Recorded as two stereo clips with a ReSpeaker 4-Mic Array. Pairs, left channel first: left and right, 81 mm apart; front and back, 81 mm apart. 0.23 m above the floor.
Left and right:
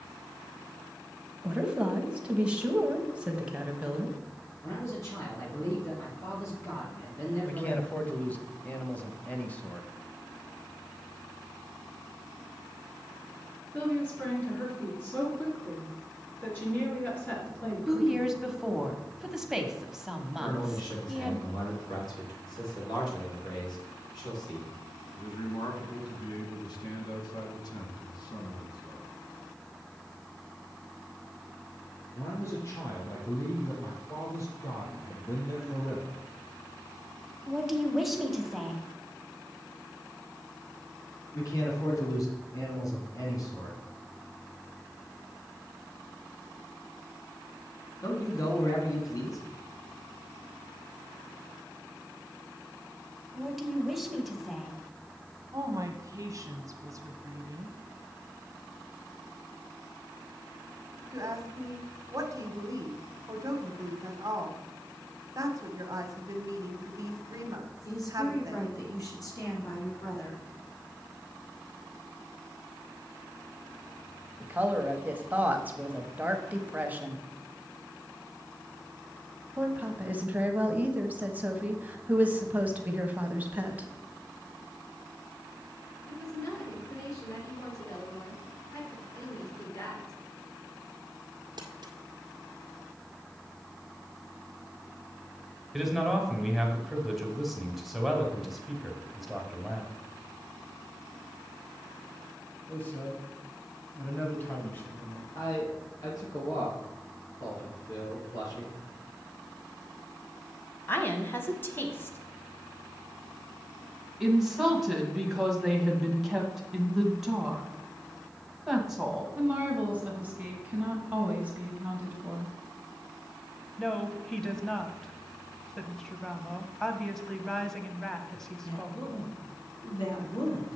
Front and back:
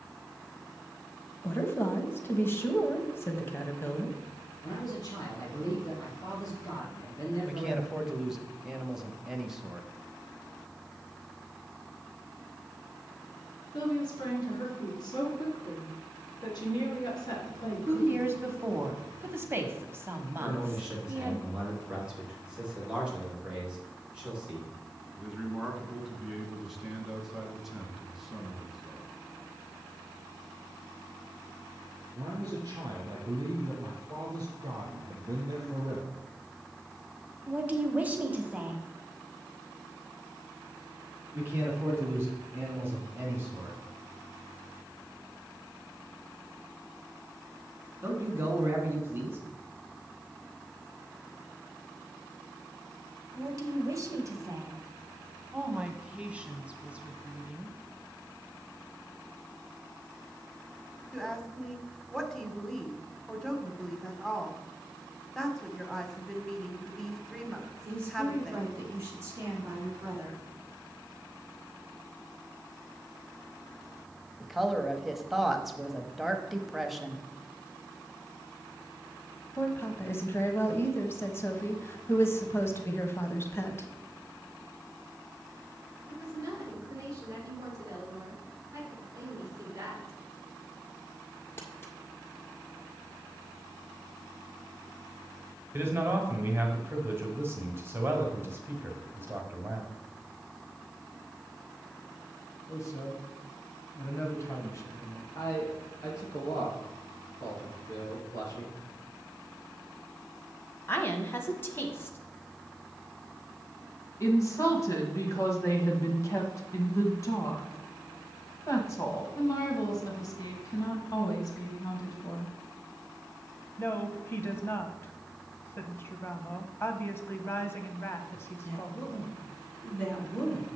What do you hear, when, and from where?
1.4 s a woman speaking: 25° right, 1.3 m
4.6 s a man speaking: 40° left, 4 m
7.5 s a man speaking: 110° left, 1.0 m
13.7 s a woman speaking: 25° left, 4 m
17.9 s a woman speaking: 165° right, 1.1 m
20.4 s a man speaking: 105° left, 4.5 m
25.2 s a man speaking: 95° left, 2 m
32.1 s a man speaking: 145° left, 4 m
37.5 s a woman speaking: 170° right, 1.3 m
41.3 s a man speaking: 125° left, 2.5 m
48.0 s a man speaking: 125° left, 2 m
53.3 s a woman speaking: straight behind, 1.5 m
55.5 s a woman speaking: 110° right, 1.4 m
61.1 s a woman speaking: 85° right, 1.4 m
67.8 s a woman speaking: 125° left, 3 m
74.4 s a woman speaking: 95° right, 1.0 m
79.6 s a woman speaking: 35° right, 1.2 m
86.1 s a woman speaking: 130° left, 3.5 m
91.6 s crumpling: 60° right, 1.6 m
95.7 s a man speaking: straight behind, 1.8 m
102.7 s a man speaking: 35° left, 2 m
105.3 s a man speaking: 50° left, 4 m
110.9 s a woman speaking: 45° left, 1.3 m
114.2 s a woman speaking: 5° right, 1.9 m
119.3 s a woman speaking: 25° right, 2 m
123.8 s a woman speaking: 10° left, 1.0 m
128.7 s a woman speaking: 70° left, 3 m